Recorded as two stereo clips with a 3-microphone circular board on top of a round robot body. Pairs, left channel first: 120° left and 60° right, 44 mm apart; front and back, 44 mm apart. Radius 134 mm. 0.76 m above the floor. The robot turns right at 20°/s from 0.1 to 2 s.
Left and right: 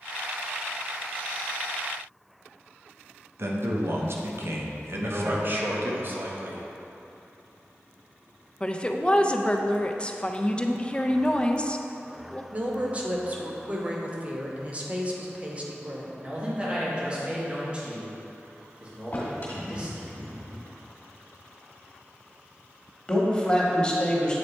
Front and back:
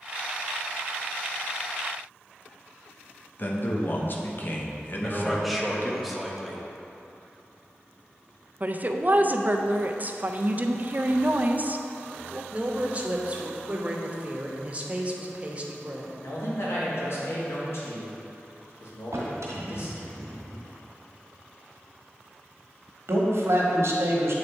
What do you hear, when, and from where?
3.4 s a man speaking: 40° right, 1.0 m
4.9 s a man speaking: 90° right, 1.1 m
8.6 s a woman speaking: 170° left, 0.6 m
12.5 s a woman speaking: 120° right, 0.9 m
16.2 s a man speaking: 5° left, 1.6 m
19.1 s a drawer: straight behind, 1.3 m
23.1 s a man speaking: 170° right, 1.2 m